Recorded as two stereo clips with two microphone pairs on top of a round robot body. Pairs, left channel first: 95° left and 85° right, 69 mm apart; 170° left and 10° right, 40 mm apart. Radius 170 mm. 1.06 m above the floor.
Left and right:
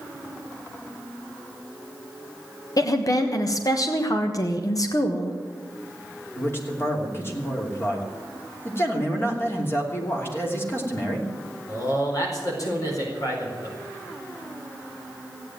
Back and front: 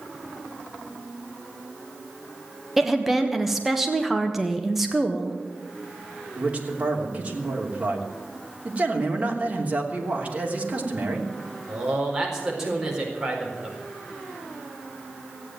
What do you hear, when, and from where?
2.8 s a woman speaking: 65° left, 1.5 m
6.3 s a man speaking: 40° left, 3 m
11.7 s a man speaking: 60° left, 4.5 m